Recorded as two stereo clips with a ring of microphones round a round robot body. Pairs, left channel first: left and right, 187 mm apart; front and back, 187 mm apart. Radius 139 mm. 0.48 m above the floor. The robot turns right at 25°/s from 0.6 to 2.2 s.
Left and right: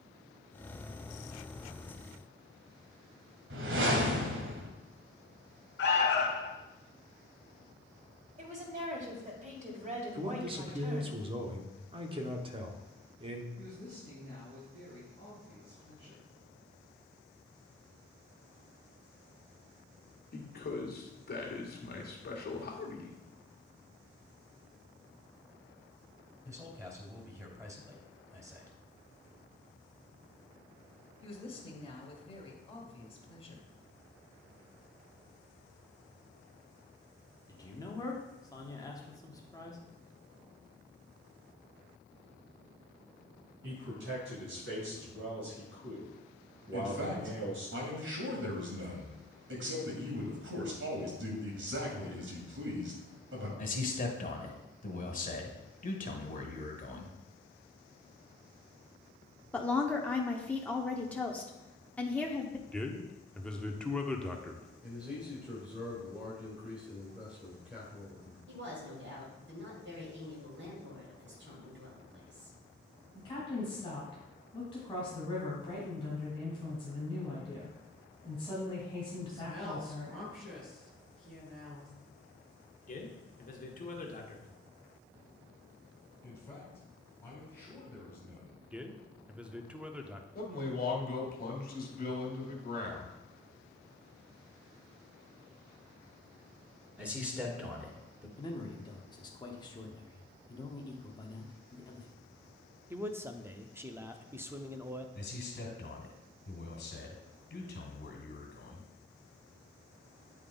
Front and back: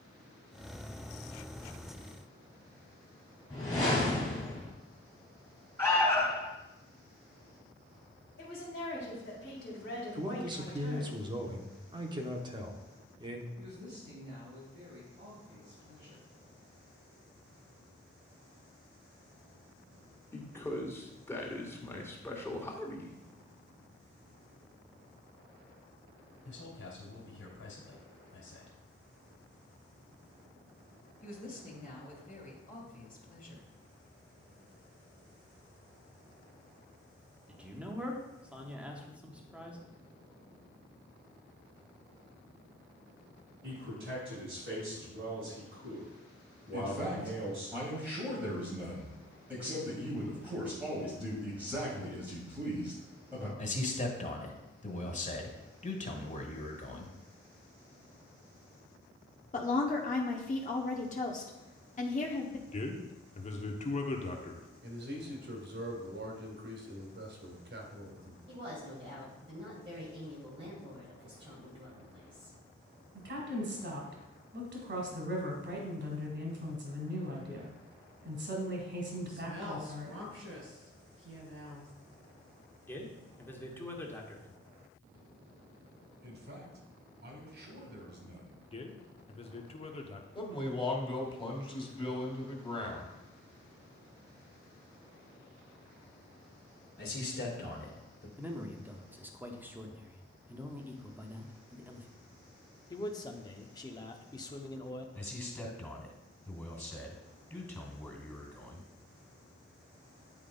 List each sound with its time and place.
3.5 s a whoosh: 75° right, 1.1 m
5.8 s an alarm: 80° left, 2 m
8.4 s a woman speaking: 40° right, 2 m
10.1 s a man speaking: 130° right, 0.8 m
13.6 s a woman speaking: 115° right, 4 m
20.3 s a man speaking: 75° left, 1.8 m
26.4 s a man speaking: 15° right, 2.5 m
31.2 s a woman speaking: 35° left, 1.9 m
37.5 s a man speaking: 110° left, 1.2 m
43.6 s a man speaking: 130° right, 3.5 m
46.7 s a man speaking: 95° right, 2.5 m
53.6 s a man speaking: 50° left, 1.8 m
59.5 s a woman speaking: 10° left, 0.9 m
62.7 s a man speaking: 5° left, 1.1 m
64.8 s a man speaking: 175° right, 1.8 m
68.5 s a woman speaking: 110° right, 3 m
73.2 s a woman speaking: 170° left, 1.7 m
79.3 s a woman speaking: 160° right, 4 m
82.8 s a man speaking: 75° left, 1.5 m
86.2 s a man speaking: 170° left, 1.8 m
88.7 s a man speaking: 10° right, 0.8 m
90.3 s a man speaking: 60° left, 2.0 m
97.0 s a man speaking: 10° right, 2 m
98.4 s a man speaking: 115° left, 1.0 m
102.9 s a man speaking: 30° right, 0.7 m
105.2 s a man speaking: 75° left, 2.5 m